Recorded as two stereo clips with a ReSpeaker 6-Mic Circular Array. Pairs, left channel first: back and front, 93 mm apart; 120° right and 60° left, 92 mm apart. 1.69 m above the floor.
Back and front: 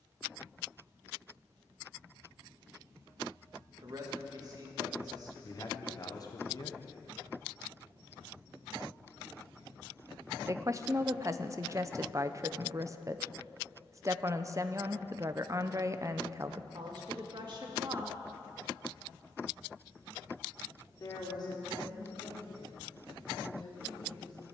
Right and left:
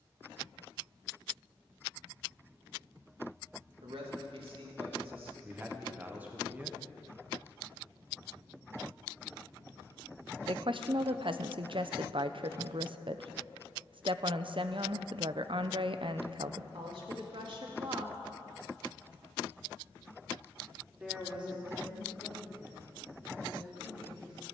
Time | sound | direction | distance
3.8 | a man speaking | 45° left | 3 m
5.4 | a man speaking | 130° left | 1.4 m
10.5 | a woman speaking | 50° left | 0.7 m
16.7 | a woman speaking | 35° left | 2.5 m
21.0 | a woman speaking | 140° left | 4.5 m